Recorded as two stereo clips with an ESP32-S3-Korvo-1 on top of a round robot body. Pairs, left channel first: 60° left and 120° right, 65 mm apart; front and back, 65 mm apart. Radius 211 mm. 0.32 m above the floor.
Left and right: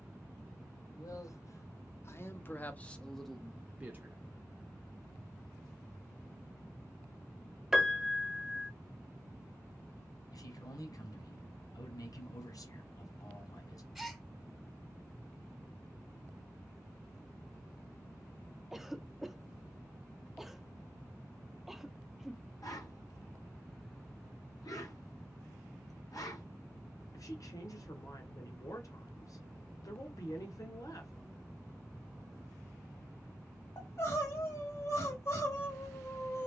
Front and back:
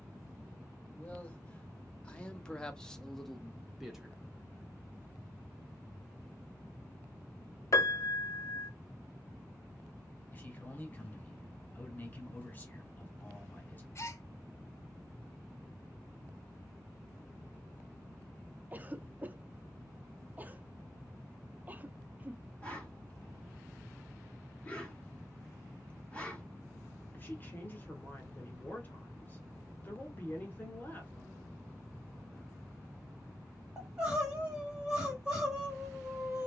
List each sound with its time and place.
0.9 s a man speaking: 65° left, 2 m; by 4.2 s 105° right, 1.3 m
7.7 s a piano: 35° right, 1.1 m
10.3 s a man speaking: 60° left, 2 m
13.9 s a gasp: 35° right, 1.2 m
18.7 s a cough: 160° left, 0.8 m
22.6 s a whoosh: 70° left, 3 m
27.1 s a woman speaking: 55° left, 2 m
33.8 s crying: 100° left, 3 m